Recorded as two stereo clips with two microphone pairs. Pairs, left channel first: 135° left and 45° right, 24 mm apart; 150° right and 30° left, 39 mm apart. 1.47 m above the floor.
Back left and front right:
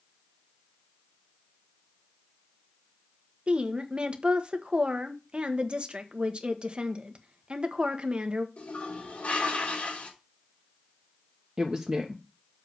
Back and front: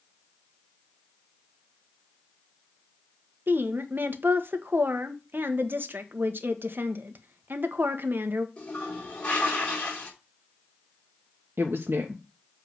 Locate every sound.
3.5 s a woman speaking: 5° left, 1.1 m
8.6 s a toilet flushing: 160° left, 3.5 m
11.6 s a woman speaking: 10° left, 1.1 m